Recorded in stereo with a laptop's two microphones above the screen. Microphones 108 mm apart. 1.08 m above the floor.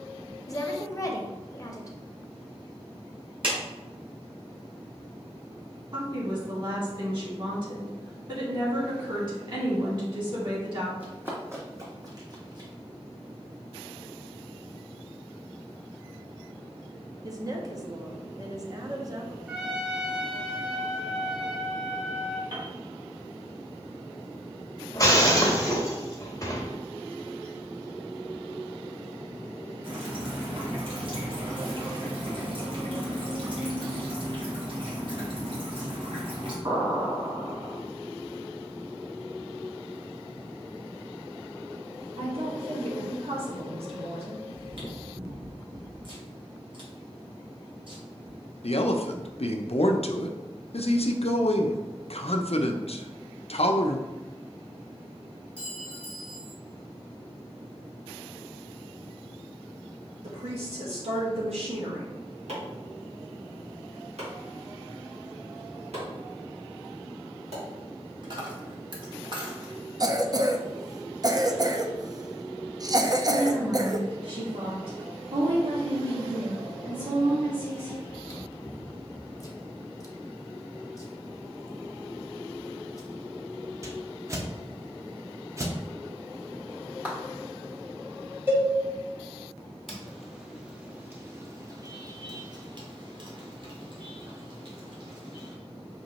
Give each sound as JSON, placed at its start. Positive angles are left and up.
{"t": 0.5, "sound": "a woman speaking", "side_deg": 30, "distance_m": 0.7}
{"t": 3.4, "sound": "a clap", "side_deg": -55, "distance_m": 1.3}
{"t": 5.9, "sound": "a woman speaking", "side_deg": -45, "distance_m": 1.6}
{"t": 11.0, "sound": "running footsteps", "side_deg": -15, "distance_m": 1.8}
{"t": 17.2, "sound": "a woman speaking", "side_deg": -35, "distance_m": 0.8}
{"t": 19.5, "sound": "a trumpet", "side_deg": -5, "distance_m": 0.7}
{"t": 22.5, "sound": "a piano", "side_deg": -50, "distance_m": 1.3}
{"t": 24.9, "sound": "breaking glass", "side_deg": 30, "distance_m": 0.8}
{"t": 29.8, "sound": "dripping", "side_deg": -50, "distance_m": 1.5}
{"t": 36.6, "sound": "an explosion", "side_deg": -45, "distance_m": 1.6}
{"t": 42.2, "sound": "a woman speaking", "side_deg": -65, "distance_m": 1.4}
{"t": 44.5, "sound": "chewing", "side_deg": -50, "distance_m": 1.6}
{"t": 48.6, "sound": "a man speaking", "side_deg": 70, "distance_m": 0.5}
{"t": 55.6, "sound": "a clink", "side_deg": -10, "distance_m": 1.9}
{"t": 60.2, "sound": "a woman speaking", "side_deg": -70, "distance_m": 1.1}
{"t": 62.5, "sound": "chopping", "side_deg": -80, "distance_m": 2.0}
{"t": 68.2, "sound": "a dropped coin", "side_deg": -45, "distance_m": 1.2}
{"t": 70.0, "sound": "a cough", "side_deg": -35, "distance_m": 0.6}
{"t": 73.3, "sound": "a woman speaking", "side_deg": -75, "distance_m": 1.6}
{"t": 78.1, "sound": "chewing", "side_deg": 30, "distance_m": 0.8}
{"t": 83.8, "sound": "a whoosh", "side_deg": -30, "distance_m": 0.6}
{"t": 87.0, "sound": "a clap", "side_deg": -15, "distance_m": 1.6}
{"t": 88.5, "sound": "a cowbell", "side_deg": -20, "distance_m": 1.9}
{"t": 89.9, "sound": "footsteps", "side_deg": 0, "distance_m": 1.7}